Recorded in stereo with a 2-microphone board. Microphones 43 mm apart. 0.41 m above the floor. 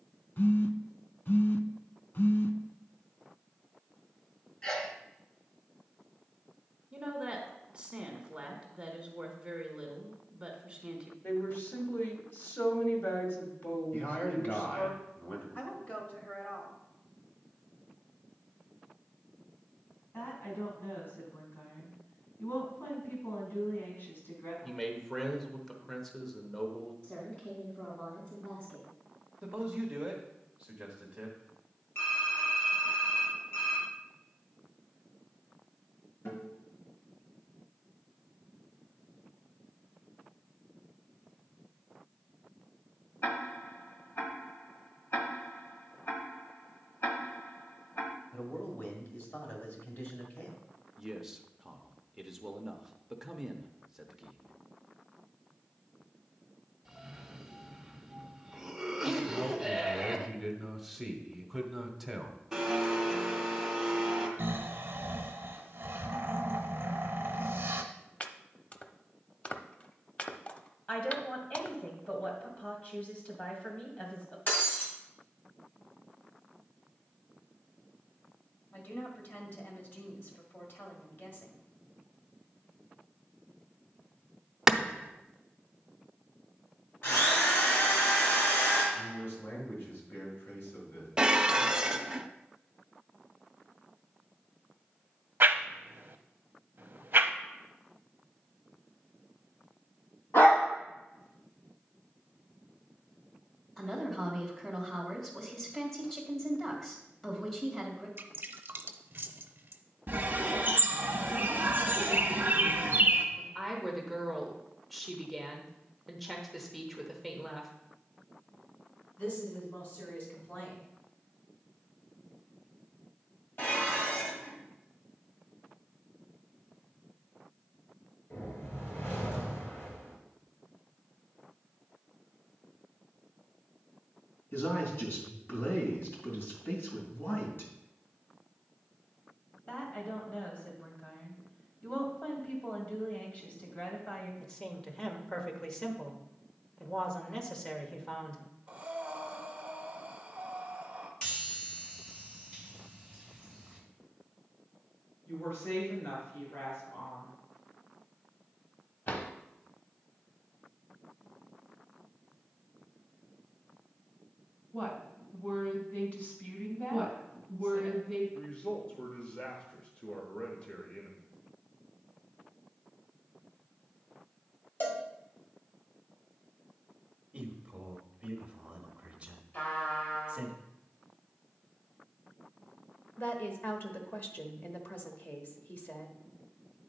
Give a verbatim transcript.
You know that sand flat that is worth very little, but for scanty. They were simply so many bags of He bones hired a in which guy spark. and went. I won't go to her at all. That I don't know, said Blenkiron. You won't find people unduly anxious to grab. He made friends with the princes and nobles. Servant came in for our bonnets and basket. Suppose you do it, suggested Tip. But a whirlwind is thought of as a condition of kale. Yes, Connell, it is well enough. But come in, said the king. What was there he did not see, he could not tell. I don't want anything but what Papa chooses to buy for me of his own. I do not pretend to Emma's genius for foretelling and guessing. Numerous languages bear trace of this. Another hobby of Colonel Howard's was his fancy chickens and ducks, of which he had a great... If I were the girl, she began, and checked the speech with a faint laugh. This is his most serious complaint. His eyes just blazed, but his face went white. That I don't know, said Blenkiron. You won't find people unduly anxious to gratify your... It seemed to him perfectly simple. It was unnecessary, he found. You were safe enough, he rasped on. What? Were they disputing that? What? Were they... The results were disastrous to our hereditary enemy. You poor, beautiful little creature. Sin. That is out of the question in the present case, he said.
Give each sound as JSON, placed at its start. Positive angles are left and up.
{"t": 0.4, "sound": "a phone buzzing", "side_deg": 55, "distance_m": 0.5}
{"t": 4.6, "sound": "a sneeze", "side_deg": 25, "distance_m": 0.9}
{"t": 6.9, "sound": "a woman speaking", "side_deg": -25, "distance_m": 1.5}
{"t": 11.2, "sound": "a woman speaking", "side_deg": 65, "distance_m": 1.7}
{"t": 13.9, "sound": "a man speaking", "side_deg": 45, "distance_m": 1.8}
{"t": 15.5, "sound": "a woman speaking", "side_deg": 35, "distance_m": 2.0}
{"t": 20.1, "sound": "a woman speaking", "side_deg": 65, "distance_m": 4.0}
{"t": 24.6, "sound": "a man speaking", "side_deg": 10, "distance_m": 1.0}
{"t": 27.0, "sound": "a woman speaking", "side_deg": 25, "distance_m": 2.5}
{"t": 29.4, "sound": "a man speaking", "side_deg": -10, "distance_m": 1.5}
{"t": 31.9, "sound": "typing on a keyboard", "side_deg": 75, "distance_m": 3.0}
{"t": 36.2, "sound": "a guitar", "side_deg": 80, "distance_m": 4.0}
{"t": 43.2, "sound": "ticking", "side_deg": 60, "distance_m": 1.2}
{"t": 48.3, "sound": "a man speaking", "side_deg": 55, "distance_m": 1.9}
{"t": 51.0, "sound": "a man speaking", "side_deg": -10, "distance_m": 0.8}
{"t": 56.9, "sound": "a cough", "side_deg": -10, "distance_m": 1.2}
{"t": 59.3, "sound": "a man speaking", "side_deg": -5, "distance_m": 1.0}
{"t": 62.5, "sound": "a blender", "side_deg": -5, "distance_m": 1.7}
{"t": 64.4, "sound": "snoring", "side_deg": -65, "distance_m": 1.4}
{"t": 68.2, "sound": "chopping", "side_deg": 35, "distance_m": 0.5}
{"t": 70.9, "sound": "a woman speaking", "side_deg": 35, "distance_m": 2.0}
{"t": 74.5, "sound": "breaking glass", "side_deg": 50, "distance_m": 1.8}
{"t": 78.7, "sound": "a woman speaking", "side_deg": 60, "distance_m": 1.8}
{"t": 84.7, "sound": "a clap", "side_deg": -15, "distance_m": 0.6}
{"t": 87.0, "sound": "a drill", "side_deg": 75, "distance_m": 3.0}
{"t": 88.9, "sound": "a man speaking", "side_deg": 65, "distance_m": 4.0}
{"t": 91.2, "sound": "dishes clattering", "side_deg": -20, "distance_m": 0.5}
{"t": 95.4, "sound": "a whoosh", "side_deg": -55, "distance_m": 0.5}
{"t": 100.3, "sound": "a dog barking", "side_deg": 90, "distance_m": 3.5}
{"t": 103.8, "sound": "a woman speaking", "side_deg": 10, "distance_m": 2.5}
{"t": 108.2, "sound": "dripping", "side_deg": -60, "distance_m": 0.6}
{"t": 110.1, "sound": "a bird", "side_deg": -45, "distance_m": 1.0}
{"t": 113.4, "sound": "a woman speaking", "side_deg": 0, "distance_m": 1.0}
{"t": 119.2, "sound": "a woman speaking", "side_deg": 50, "distance_m": 3.5}
{"t": 123.6, "sound": "dishes clattering", "side_deg": 70, "distance_m": 1.9}
{"t": 128.3, "sound": "a whoosh", "side_deg": 60, "distance_m": 3.5}
{"t": 134.5, "sound": "a man speaking", "side_deg": 60, "distance_m": 3.0}
{"t": 139.7, "sound": "a woman speaking", "side_deg": 40, "distance_m": 2.5}
{"t": 144.4, "sound": "a man speaking", "side_deg": 20, "distance_m": 1.2}
{"t": 148.7, "sound": "breathing", "side_deg": -30, "distance_m": 1.2}
{"t": 151.2, "sound": "a chime", "side_deg": 25, "distance_m": 3.0}
{"t": 155.3, "sound": "a woman speaking", "side_deg": 80, "distance_m": 4.5}
{"t": 159.1, "sound": "a drawer", "side_deg": 60, "distance_m": 0.9}
{"t": 164.7, "sound": "a woman speaking", "side_deg": 40, "distance_m": 2.5}
{"t": 166.9, "sound": "a woman speaking", "side_deg": -5, "distance_m": 3.0}
{"t": 168.3, "sound": "a man speaking", "side_deg": 30, "distance_m": 0.9}
{"t": 174.8, "sound": "a cowbell", "side_deg": 45, "distance_m": 1.6}
{"t": 177.3, "sound": "a man speaking", "side_deg": -25, "distance_m": 1.5}
{"t": 179.5, "sound": "a trumpet", "side_deg": 55, "distance_m": 1.9}
{"t": 183.2, "sound": "a woman speaking", "side_deg": 50, "distance_m": 1.1}